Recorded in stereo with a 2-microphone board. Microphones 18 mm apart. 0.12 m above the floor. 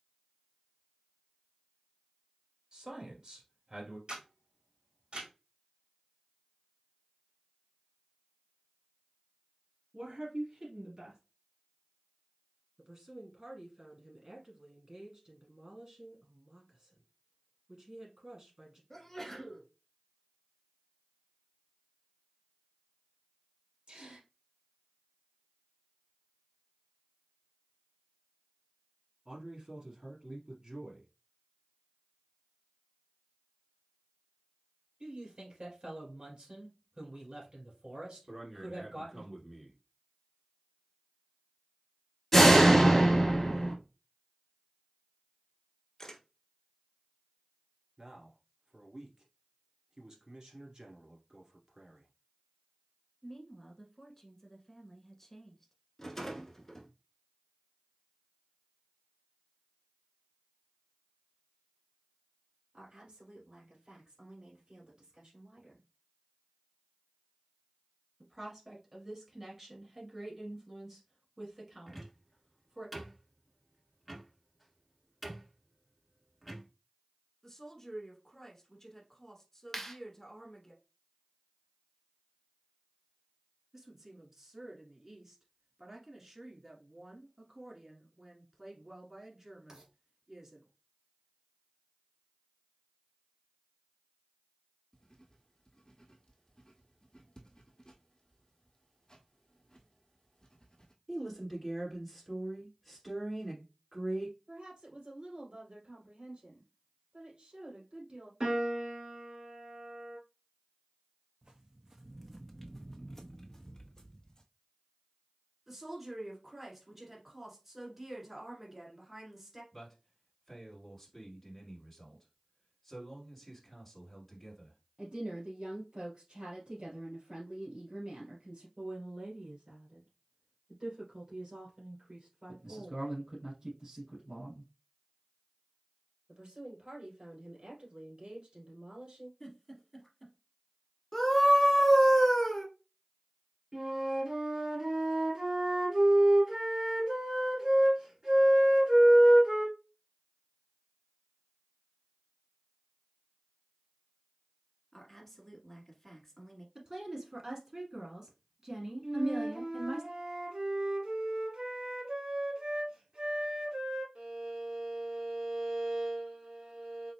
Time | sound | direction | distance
2.7 | a man speaking | 50° right (ahead or behind) | 1.8 m
4.1 | a camera shutter | 75° right (ahead or behind) | 2.5 m
9.9 | a woman speaking | 50° right (ahead or behind) | 2.5 m
12.8 | a woman speaking | 35° right (ahead or behind) | 2 m
18.9 | a sneeze | 15° left (ahead or behind) | 1.2 m
23.9 | a gasp | 60° right (ahead or behind) | 2.5 m
29.2 | a man speaking | 40° right (ahead or behind) | 2.0 m
35.0 | a man speaking | 60° right (ahead or behind) | 3 m
38.3 | a man speaking | 5° right (ahead or behind) | 1.3 m
42.3 | a door slam | 15° left (ahead or behind) | 1.5 m
46.0 | a camera shutter | 30° left (ahead or behind) | 1.0 m
48.0 | a man speaking | 40° right (ahead or behind) | 1.6 m
53.2 | a woman speaking | 20° left (ahead or behind) | 1.1 m
56.0 | a rattle | 15° left (ahead or behind) | 1.4 m
62.7 | a woman speaking | 65° right (ahead or behind) | 3 m
68.2 | a woman speaking | 20° right (ahead or behind) | 1.6 m
71.9 | a cupboard door | centre (ahead or behind) | 1.3 m
77.4 | a woman speaking | 20° left (ahead or behind) | 1.1 m
79.7 | a clap | 15° left (ahead or behind) | 0.8 m
83.7 | a woman speaking | 25° right (ahead or behind) | 1.1 m
89.7 | writing | 35° right (ahead or behind) | 2 m
94.9 | writing | 40° left (ahead or behind) | 1.1 m
101.1 | a woman speaking | 5° right (ahead or behind) | 1.4 m
104.5 | a woman speaking | 65° right (ahead or behind) | 2.5 m
108.4 | a piano | 45° right (ahead or behind) | 1.5 m
111.4 | footsteps | 55° right (ahead or behind) | 0.6 m
115.7 | a woman speaking | 15° right (ahead or behind) | 1.6 m
119.7 | a man speaking | 5° left (ahead or behind) | 1.6 m
125.0 | a woman speaking | 55° right (ahead or behind) | 2 m
128.8 | a woman speaking | 45° right (ahead or behind) | 2.5 m
132.5 | a man speaking | 45° right (ahead or behind) | 2.5 m
136.3 | a woman speaking | 65° right (ahead or behind) | 2.5 m
139.4 | a giggle | 10° left (ahead or behind) | 1.9 m
141.1 | a scream | 10° left (ahead or behind) | 1.4 m
143.7 | a flute | 30° right (ahead or behind) | 1.9 m
154.9 | a woman speaking | 10° left (ahead or behind) | 1.3 m
156.8 | a woman speaking | 35° right (ahead or behind) | 1.9 m
159.0 | a flute | 40° right (ahead or behind) | 1.5 m
164.2 | a violin | 65° right (ahead or behind) | 2.5 m